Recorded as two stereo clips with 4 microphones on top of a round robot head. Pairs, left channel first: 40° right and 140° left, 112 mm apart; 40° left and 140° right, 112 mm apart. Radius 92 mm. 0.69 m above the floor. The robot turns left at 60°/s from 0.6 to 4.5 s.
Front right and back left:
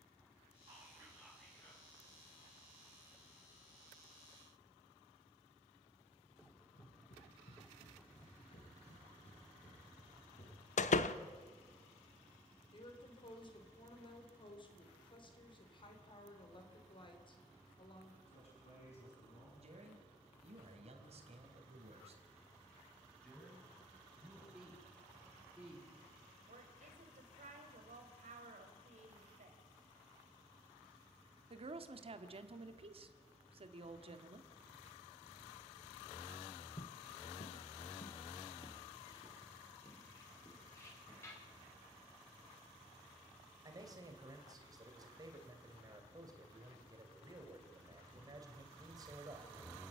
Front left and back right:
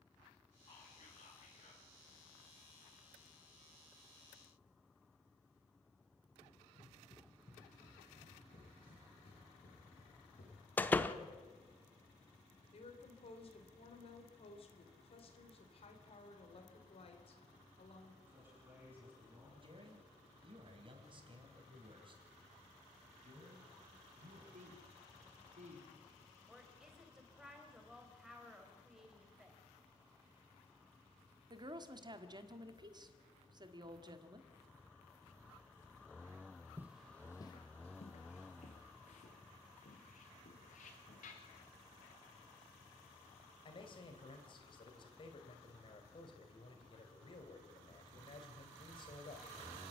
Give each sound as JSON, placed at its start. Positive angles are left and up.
{"t": 0.7, "sound": "whispering", "azimuth_deg": 95, "distance_m": 5.0}
{"t": 6.4, "sound": "running footsteps", "azimuth_deg": -20, "distance_m": 7.0}
{"t": 10.8, "sound": "a door slam", "azimuth_deg": -35, "distance_m": 1.0}
{"t": 12.7, "sound": "a woman speaking", "azimuth_deg": 5, "distance_m": 3.5}
{"t": 18.3, "sound": "a man speaking", "azimuth_deg": -65, "distance_m": 6.0}
{"t": 19.6, "sound": "a man speaking", "azimuth_deg": 175, "distance_m": 4.0}
{"t": 23.2, "sound": "a man speaking", "azimuth_deg": -120, "distance_m": 6.0}
{"t": 24.5, "sound": "a woman speaking", "azimuth_deg": -145, "distance_m": 6.5}
{"t": 26.5, "sound": "a woman speaking", "azimuth_deg": 135, "distance_m": 4.0}
{"t": 31.5, "sound": "a woman speaking", "azimuth_deg": 170, "distance_m": 1.7}
{"t": 36.8, "sound": "footsteps", "azimuth_deg": -70, "distance_m": 1.0}
{"t": 43.6, "sound": "a man speaking", "azimuth_deg": 85, "distance_m": 3.5}